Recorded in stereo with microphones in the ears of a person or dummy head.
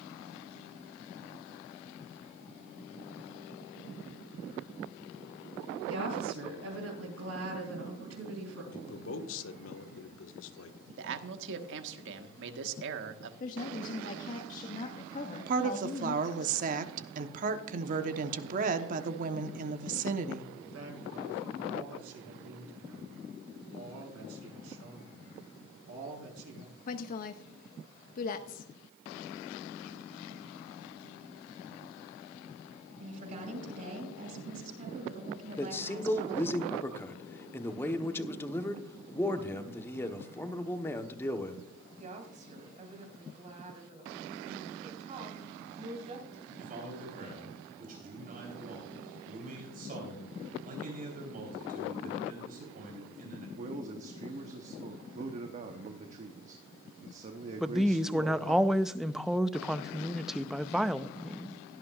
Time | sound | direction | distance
5.9 | a woman speaking | 85° right | 4 m
8.7 | a man speaking | 65° left (ahead or behind) | 1.5 m
11.0 | a man speaking | 75° right (ahead or behind) | 1.4 m
13.4 | a woman speaking | 50° left (ahead or behind) | 1.1 m
15.5 | a woman speaking | 55° right (ahead or behind) | 1.0 m
20.6 | a man speaking | 80° right | 5.5 m
26.9 | a woman speaking | 50° left (ahead or behind) | 0.7 m
33.0 | a woman speaking | 55° right (ahead or behind) | 6 m
35.6 | a man speaking | 5° left (ahead or behind) | 1.0 m
42.0 | a woman speaking | 25° right (ahead or behind) | 4 m
46.6 | a man speaking | 40° right (ahead or behind) | 4 m
53.6 | a man speaking | 30° right (ahead or behind) | 1.0 m
57.6 | a woman speaking | 10° right (ahead or behind) | 0.6 m